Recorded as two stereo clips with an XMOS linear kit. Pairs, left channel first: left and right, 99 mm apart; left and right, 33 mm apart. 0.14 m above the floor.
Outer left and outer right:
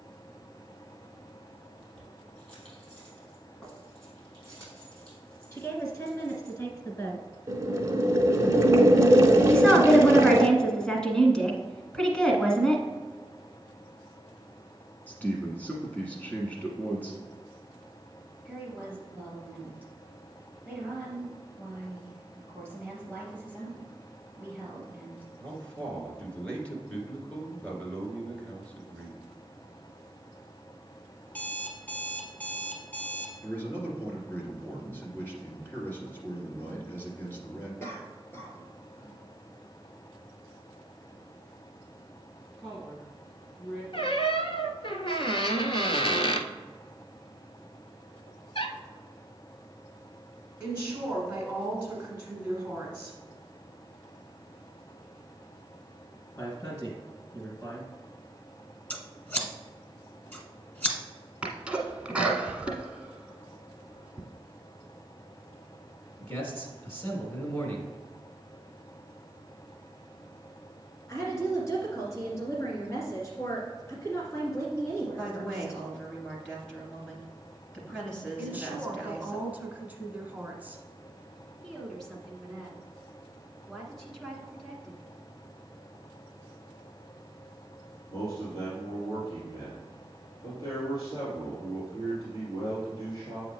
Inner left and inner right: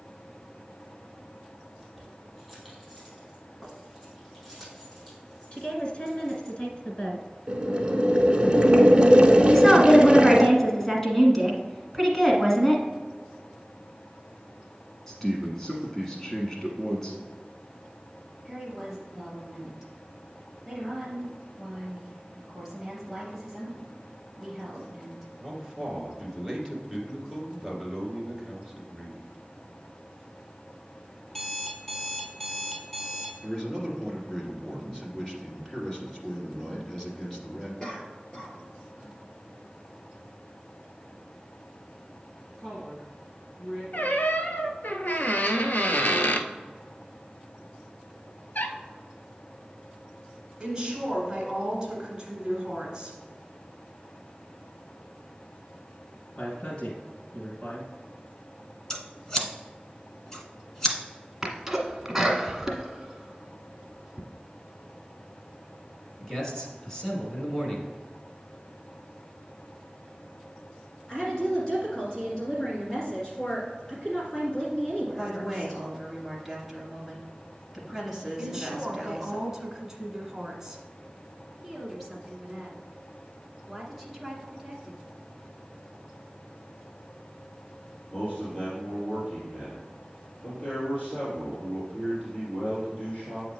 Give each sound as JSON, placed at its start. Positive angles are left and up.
{"t": 1.8, "sound": "keys jangling", "side_deg": 10, "distance_m": 3.0}
{"t": 5.5, "sound": "a woman speaking", "side_deg": 35, "distance_m": 1.5}
{"t": 7.5, "sound": "boiling", "side_deg": -35, "distance_m": 0.6}
{"t": 9.5, "sound": "a woman speaking", "side_deg": 10, "distance_m": 1.1}
{"t": 15.1, "sound": "a man speaking", "side_deg": 15, "distance_m": 1.1}
{"t": 18.4, "sound": "a woman speaking", "side_deg": 10, "distance_m": 2.5}
{"t": 25.4, "sound": "a man speaking", "side_deg": 10, "distance_m": 1.8}
{"t": 31.3, "sound": "an alarm clock", "side_deg": 15, "distance_m": 1.6}
{"t": 33.4, "sound": "a man speaking", "side_deg": 20, "distance_m": 2.0}
{"t": 37.8, "sound": "a cough", "side_deg": 25, "distance_m": 2.5}
{"t": 42.6, "sound": "a woman speaking", "side_deg": 5, "distance_m": 3.0}
{"t": 43.9, "sound": "a squeak", "side_deg": 65, "distance_m": 0.6}
{"t": 50.6, "sound": "a woman speaking", "side_deg": -15, "distance_m": 1.6}
{"t": 56.4, "sound": "a man speaking", "side_deg": 30, "distance_m": 1.5}
{"t": 58.9, "sound": "scissors", "side_deg": 20, "distance_m": 1.0}
{"t": 61.4, "sound": "a sneeze", "side_deg": -10, "distance_m": 1.1}
{"t": 66.2, "sound": "a man speaking", "side_deg": 20, "distance_m": 1.7}
{"t": 71.1, "sound": "a woman speaking", "side_deg": 30, "distance_m": 1.9}
{"t": 75.2, "sound": "a woman speaking", "side_deg": 5, "distance_m": 2.0}
{"t": 78.4, "sound": "a woman speaking", "side_deg": -15, "distance_m": 1.1}
{"t": 81.6, "sound": "a woman speaking", "side_deg": 5, "distance_m": 1.4}
{"t": 88.1, "sound": "a man speaking", "side_deg": 40, "distance_m": 3.0}